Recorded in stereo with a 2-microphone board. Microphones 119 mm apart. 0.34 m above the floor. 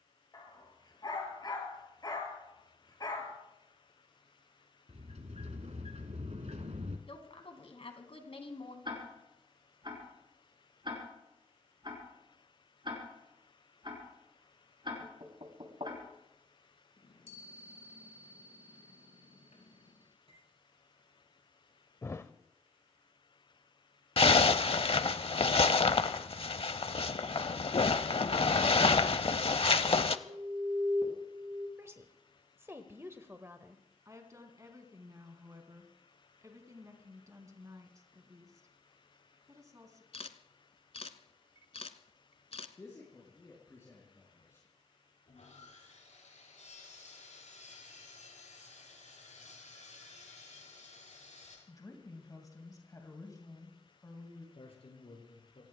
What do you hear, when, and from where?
0.3 s a dog barking: 35° left (ahead or behind), 3 m
4.9 s a sliding door: 70° right (ahead or behind), 1.5 m
7.1 s a woman speaking: 55° left (ahead or behind), 3 m
8.8 s ticking: 40° right (ahead or behind), 5 m
15.0 s knocking: 55° right (ahead or behind), 2 m
17.0 s a chime: 60° left (ahead or behind), 6 m
20.3 s cutlery clinking: 50° right (ahead or behind), 6.5 m
22.0 s a thud: 25° left (ahead or behind), 0.6 m
24.2 s a zipper: 50° left (ahead or behind), 0.6 m
30.3 s an alarm: 65° right (ahead or behind), 4 m
31.8 s a woman speaking: 20° right (ahead or behind), 1.1 m
34.0 s a woman speaking: 30° right (ahead or behind), 3 m
40.1 s a camera shutter: 60° left (ahead or behind), 0.9 m
42.8 s a man speaking: 25° left (ahead or behind), 4 m
45.3 s sawing: 80° left, 7.5 m
51.7 s a woman speaking: 30° left (ahead or behind), 2.5 m
54.5 s a man speaking: 55° left (ahead or behind), 7.5 m